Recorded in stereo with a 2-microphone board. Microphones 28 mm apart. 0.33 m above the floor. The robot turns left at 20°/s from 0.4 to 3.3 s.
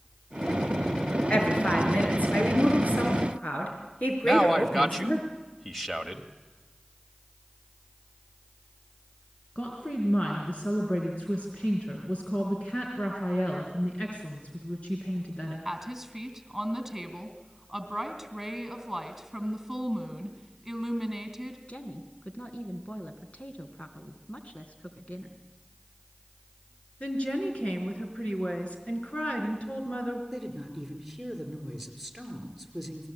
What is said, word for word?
Every five minutes, by removing some of the crowd, gave greater... Now I've got you, he shouted. Gottfried Meier, the celebrated Swiss painter, was called the Cat Raphael from the excellence with which he painted that. At his feet, on the table, a bright ray of light from the full moon illuminated... Jenny could not even boil a potato properly, much less cook a dinner. Then Jenny came with her pretty ways and cried and told Mother they did not even hear the noise of stones whizzing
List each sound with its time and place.
1.3 s a woman speaking: 130° left, 5 m; by 5.2 s 90° left, 5 m
4.2 s a man speaking: 10° left (ahead or behind), 1.8 m
9.6 s a woman speaking: 45° left (ahead or behind), 4 m
15.7 s a woman speaking: 10° right (ahead or behind), 3 m
21.7 s a woman speaking: 55° left (ahead or behind), 3 m
27.0 s a woman speaking: 50° left (ahead or behind), 4.5 m
30.3 s a woman speaking: 5° left (ahead or behind), 4.5 m